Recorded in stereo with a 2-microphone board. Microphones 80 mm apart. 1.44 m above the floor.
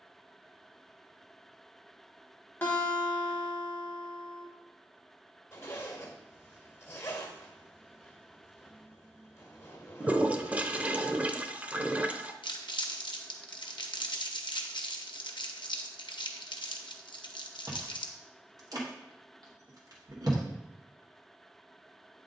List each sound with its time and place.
2.6 s a guitar: 25° left (ahead or behind), 1.4 m
5.5 s a zipper: 35° left (ahead or behind), 1.2 m
10.0 s a toilet flushing: 15° right (ahead or behind), 0.5 m
12.4 s crumpling: 80° left, 0.7 m
17.7 s chewing: 50° right (ahead or behind), 1.5 m